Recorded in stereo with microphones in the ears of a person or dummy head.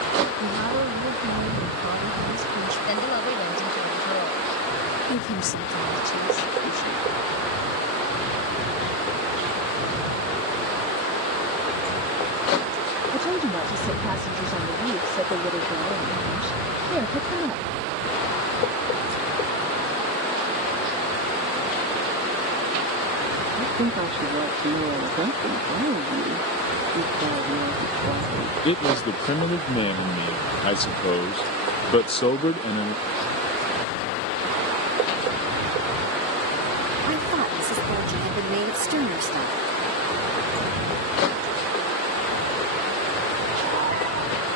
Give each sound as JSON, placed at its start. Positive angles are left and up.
{"t": 0.4, "sound": "a woman speaking", "side_deg": -90}
{"t": 2.9, "sound": "a woman speaking", "side_deg": 50}
{"t": 5.1, "sound": "a woman speaking", "side_deg": 80}
{"t": 13.1, "sound": "a woman speaking", "side_deg": -5}
{"t": 23.6, "sound": "a woman speaking", "side_deg": -35}
{"t": 28.6, "sound": "a man speaking", "side_deg": 30}
{"t": 37.1, "sound": "a woman speaking", "side_deg": -55}
{"t": 43.5, "sound": "a dog barking", "side_deg": -50}